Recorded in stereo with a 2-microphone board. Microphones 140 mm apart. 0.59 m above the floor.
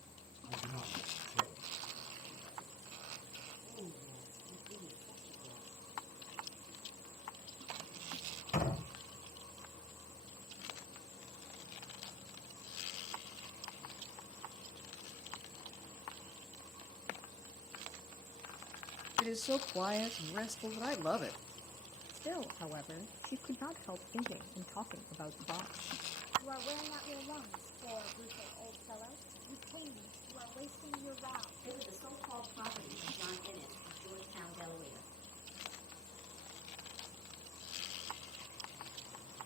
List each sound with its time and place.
0.5 s a man speaking: 5° right (ahead or behind), 6 m; by 2.8 s 5° left (ahead or behind), 7 m
3.6 s a woman speaking: 40° right (ahead or behind), 10 m
8.5 s a door slam: 70° left (ahead or behind), 2.5 m
19.2 s a man speaking: centre (ahead or behind), 0.6 m
22.1 s a woman speaking: 20° left (ahead or behind), 0.6 m
26.4 s a woman speaking: 25° left (ahead or behind), 1.0 m
31.6 s a woman speaking: 5° right (ahead or behind), 7 m